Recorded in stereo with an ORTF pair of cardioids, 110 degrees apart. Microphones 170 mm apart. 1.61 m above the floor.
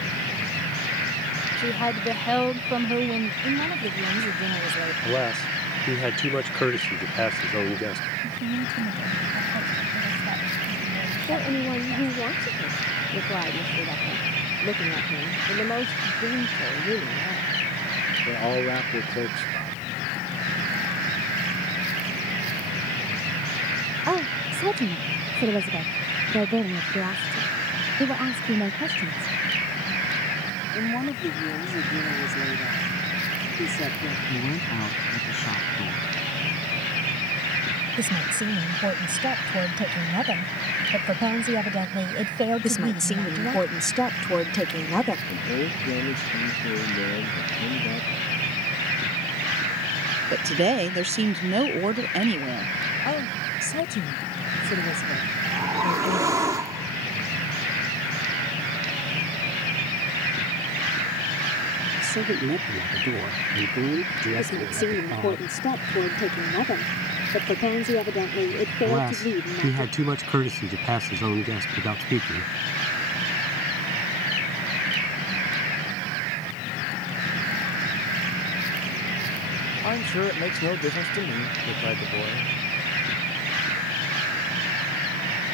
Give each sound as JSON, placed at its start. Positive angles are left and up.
{"t": 1.6, "sound": "a woman speaking", "azimuth_deg": 25}
{"t": 3.4, "sound": "a woman speaking", "azimuth_deg": -65}
{"t": 5.0, "sound": "a man speaking", "azimuth_deg": 5}
{"t": 8.2, "sound": "a woman speaking", "azimuth_deg": -50}
{"t": 11.3, "sound": "a woman speaking", "azimuth_deg": 15}
{"t": 18.3, "sound": "a man speaking", "azimuth_deg": 35}
{"t": 24.1, "sound": "a woman speaking", "azimuth_deg": -15}
{"t": 30.7, "sound": "a woman speaking", "azimuth_deg": 20}
{"t": 34.3, "sound": "a man speaking", "azimuth_deg": 40}
{"t": 38.0, "sound": "a woman speaking", "azimuth_deg": -25}
{"t": 42.6, "sound": "a woman speaking", "azimuth_deg": 5}
{"t": 45.3, "sound": "a man speaking", "azimuth_deg": 70}
{"t": 50.3, "sound": "a woman speaking", "azimuth_deg": -40}
{"t": 53.0, "sound": "a woman speaking", "azimuth_deg": 65}
{"t": 55.5, "sound": "a whoosh", "azimuth_deg": -20}
{"t": 62.0, "sound": "a woman speaking", "azimuth_deg": -45}
{"t": 64.4, "sound": "a woman speaking", "azimuth_deg": 50}
{"t": 68.8, "sound": "a man speaking", "azimuth_deg": -20}
{"t": 79.8, "sound": "a man speaking", "azimuth_deg": 65}